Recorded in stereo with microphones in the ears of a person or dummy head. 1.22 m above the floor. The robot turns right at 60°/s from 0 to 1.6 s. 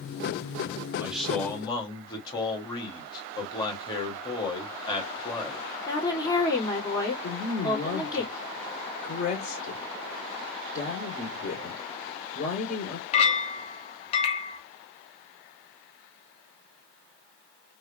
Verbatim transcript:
I saw among the tall reeds a black-haired boy at play. Now then, Harry, my boy, Ooh, open the gate. Caressed it, dallied with it, riding up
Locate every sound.
1.0 s a man speaking: 10° right, 2.5 m; by 5.6 s 30° left, 2.5 m
5.9 s a woman speaking: 25° left (ahead or behind), 2.5 m
7.2 s a woman speaking: 60° left (ahead or behind), 3 m
13.1 s a clink: 45° left (ahead or behind), 1.4 m